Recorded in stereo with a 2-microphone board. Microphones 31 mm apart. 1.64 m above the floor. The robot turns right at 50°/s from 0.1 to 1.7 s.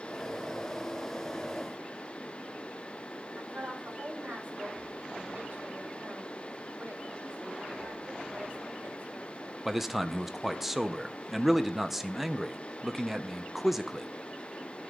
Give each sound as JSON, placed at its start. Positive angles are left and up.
{"t": 3.4, "sound": "a woman speaking", "side_deg": -75, "distance_m": 4.5}
{"t": 9.7, "sound": "a man speaking", "side_deg": -5, "distance_m": 0.8}